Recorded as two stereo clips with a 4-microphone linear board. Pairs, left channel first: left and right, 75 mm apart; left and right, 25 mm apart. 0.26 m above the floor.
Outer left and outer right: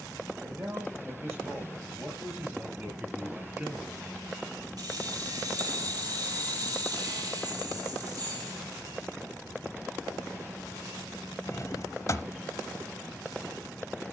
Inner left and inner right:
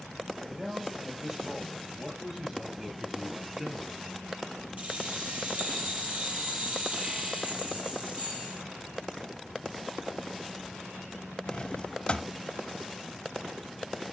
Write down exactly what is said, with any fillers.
And now, at this moment, what versus outlook have you watched dinner?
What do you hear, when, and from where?
0.4 s a man speaking: 35° right (ahead or behind), 9 m; by 4.0 s 20° right (ahead or behind), 5.5 m
4.8 s keys jangling: 55° right (ahead or behind), 6 m
11.5 s a drawer: 40° left (ahead or behind), 0.8 m